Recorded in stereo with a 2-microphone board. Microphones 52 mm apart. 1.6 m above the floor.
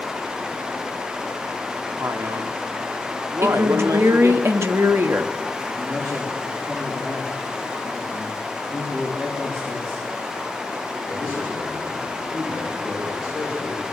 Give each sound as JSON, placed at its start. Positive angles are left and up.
{"t": 2.0, "sound": "a man speaking", "side_deg": -75, "distance_m": 1.1}
{"t": 3.4, "sound": "a woman speaking", "side_deg": -55, "distance_m": 1.0}
{"t": 5.8, "sound": "a man speaking", "side_deg": 5, "distance_m": 4.0}
{"t": 11.1, "sound": "a man speaking", "side_deg": -5, "distance_m": 8.5}